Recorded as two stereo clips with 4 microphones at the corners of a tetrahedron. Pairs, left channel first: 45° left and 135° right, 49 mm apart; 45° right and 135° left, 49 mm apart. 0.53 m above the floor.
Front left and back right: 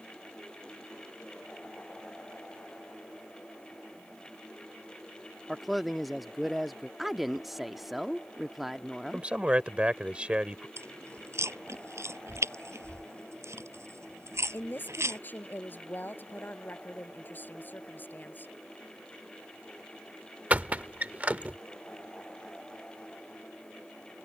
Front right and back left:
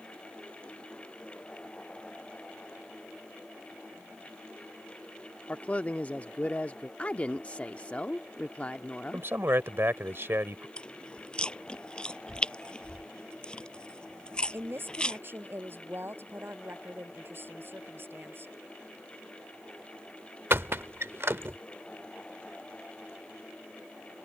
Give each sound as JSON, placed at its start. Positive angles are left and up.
{"t": 5.5, "sound": "a man speaking", "azimuth_deg": -45}
{"t": 7.0, "sound": "a woman speaking", "azimuth_deg": -50}
{"t": 9.1, "sound": "a man speaking", "azimuth_deg": 165}
{"t": 10.8, "sound": "chewing", "azimuth_deg": -115}
{"t": 14.5, "sound": "a woman speaking", "azimuth_deg": 95}
{"t": 20.5, "sound": "a squeak", "azimuth_deg": 170}